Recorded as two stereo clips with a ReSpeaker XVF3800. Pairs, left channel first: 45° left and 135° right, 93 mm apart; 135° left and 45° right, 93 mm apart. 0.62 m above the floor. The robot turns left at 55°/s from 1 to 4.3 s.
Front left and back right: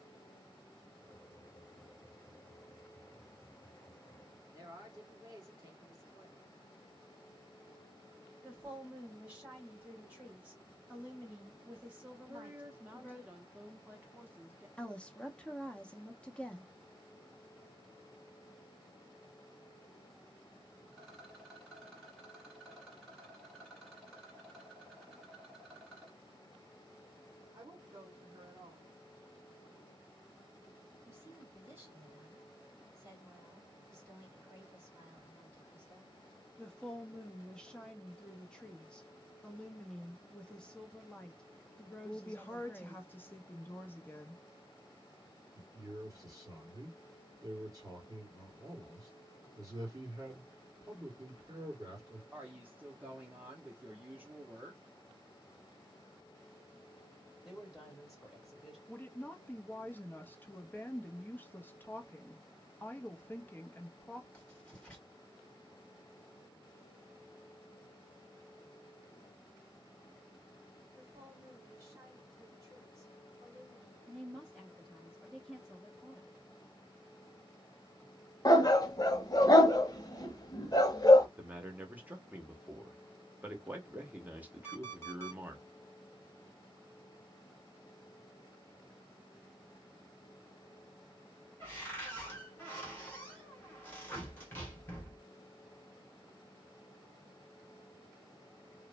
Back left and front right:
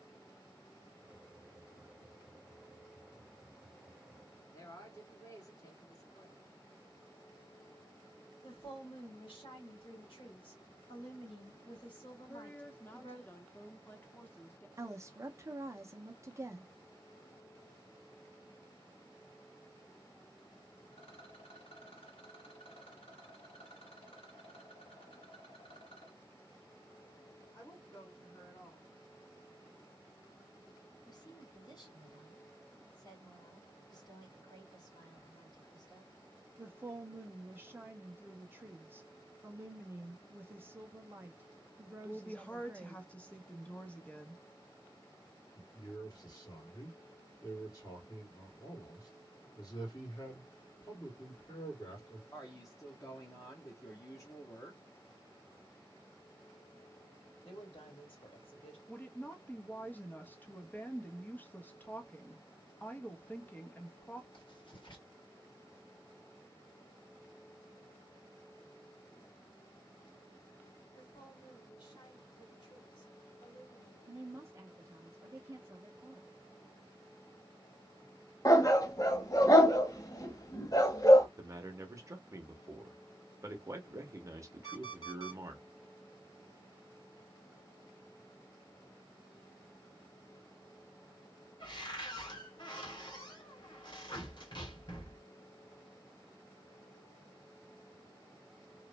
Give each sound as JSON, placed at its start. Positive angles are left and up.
{"t": 4.5, "sound": "a man speaking", "azimuth_deg": 175, "distance_m": 1.9}
{"t": 8.4, "sound": "a woman speaking", "azimuth_deg": 150, "distance_m": 1.8}
{"t": 12.2, "sound": "a woman speaking", "azimuth_deg": 175, "distance_m": 0.8}
{"t": 14.8, "sound": "a woman speaking", "azimuth_deg": -25, "distance_m": 0.6}
{"t": 20.9, "sound": "a rattle", "azimuth_deg": 130, "distance_m": 1.6}
{"t": 27.5, "sound": "a woman speaking", "azimuth_deg": 175, "distance_m": 1.0}
{"t": 31.1, "sound": "a woman speaking", "azimuth_deg": 165, "distance_m": 1.9}
{"t": 36.6, "sound": "a woman speaking", "azimuth_deg": -20, "distance_m": 0.5}
{"t": 42.0, "sound": "a woman speaking", "azimuth_deg": 80, "distance_m": 0.6}
{"t": 45.5, "sound": "a man speaking", "azimuth_deg": 180, "distance_m": 1.9}
{"t": 52.3, "sound": "a woman speaking", "azimuth_deg": 165, "distance_m": 0.8}
{"t": 57.4, "sound": "a woman speaking", "azimuth_deg": 135, "distance_m": 1.8}
{"t": 58.9, "sound": "a woman speaking", "azimuth_deg": 90, "distance_m": 0.6}
{"t": 64.3, "sound": "writing", "azimuth_deg": 125, "distance_m": 2.0}
{"t": 70.9, "sound": "a woman speaking", "azimuth_deg": 170, "distance_m": 1.7}
{"t": 74.0, "sound": "a woman speaking", "azimuth_deg": -50, "distance_m": 0.7}
{"t": 78.5, "sound": "a dog barking", "azimuth_deg": 90, "distance_m": 0.6}
{"t": 81.4, "sound": "a man speaking", "azimuth_deg": -75, "distance_m": 0.8}
{"t": 84.6, "sound": "an alarm clock", "azimuth_deg": 105, "distance_m": 1.0}
{"t": 91.6, "sound": "a cupboard door", "azimuth_deg": 110, "distance_m": 1.3}